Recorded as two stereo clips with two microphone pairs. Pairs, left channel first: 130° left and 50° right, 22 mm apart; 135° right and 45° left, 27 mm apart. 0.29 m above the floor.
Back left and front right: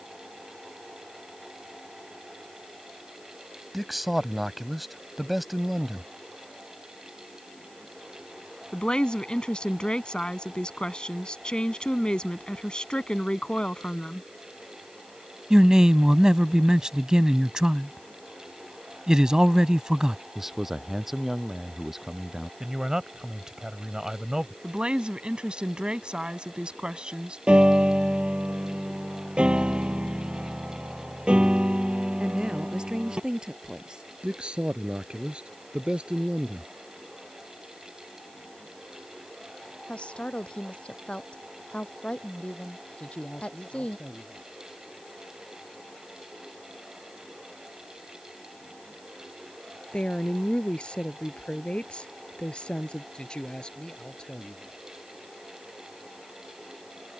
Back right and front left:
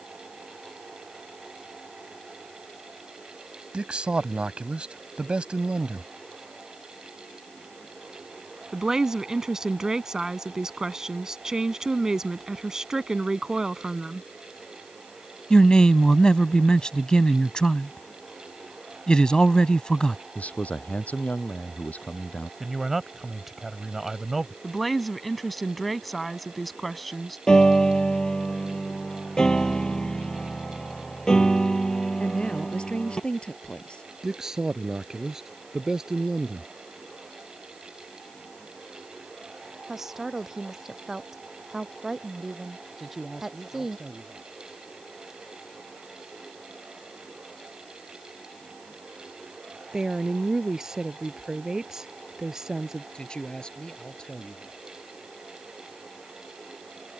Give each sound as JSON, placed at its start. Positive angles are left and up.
{"t": 3.7, "sound": "a man speaking", "azimuth_deg": 40}
{"t": 8.7, "sound": "a woman speaking", "azimuth_deg": 110}
{"t": 15.5, "sound": "a man speaking", "azimuth_deg": -90}
{"t": 20.4, "sound": "a man speaking", "azimuth_deg": -120}
{"t": 22.6, "sound": "a man speaking", "azimuth_deg": -35}
{"t": 24.6, "sound": "a woman speaking", "azimuth_deg": -50}
{"t": 27.5, "sound": "a piano", "azimuth_deg": -75}
{"t": 32.2, "sound": "a woman speaking", "azimuth_deg": -90}
{"t": 34.2, "sound": "a man speaking", "azimuth_deg": -25}
{"t": 39.9, "sound": "a woman speaking", "azimuth_deg": 120}
{"t": 43.0, "sound": "a man speaking", "azimuth_deg": 125}
{"t": 49.9, "sound": "a woman speaking", "azimuth_deg": 110}
{"t": 53.1, "sound": "a man speaking", "azimuth_deg": 170}